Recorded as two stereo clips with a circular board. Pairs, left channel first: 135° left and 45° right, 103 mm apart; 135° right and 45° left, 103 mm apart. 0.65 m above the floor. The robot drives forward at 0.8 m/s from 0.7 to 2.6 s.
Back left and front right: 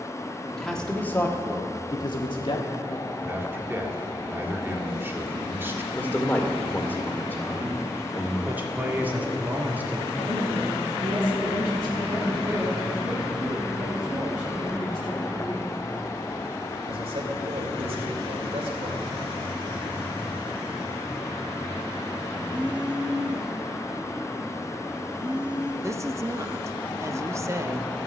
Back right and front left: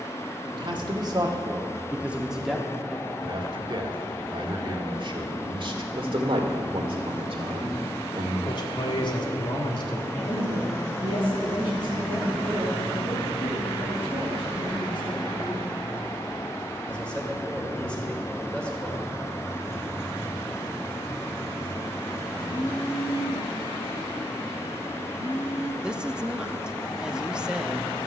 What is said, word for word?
It has to be sought for, because of its depth. That depth neither him nor children who see was delightful once upon a time. In which ways has it lost and everything? Yes, the vengeance of the young girl will appear in the torch of William's memory. As I said before, it's thus far. This is not, as you say,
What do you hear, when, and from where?
0.5 s a man speaking: 55° left, 1.4 m; by 3.1 s 135° left, 1.5 m
3.2 s a man speaking: 20° left, 1.6 m
5.9 s a man speaking: 65° left, 2 m
8.4 s a man speaking: 115° right, 1.8 m
10.2 s a woman speaking: straight behind, 5 m
16.9 s a man speaking: 55° right, 2.5 m
22.4 s a phone buzzing: 120° right, 1.3 m
25.8 s a woman speaking: 25° right, 0.5 m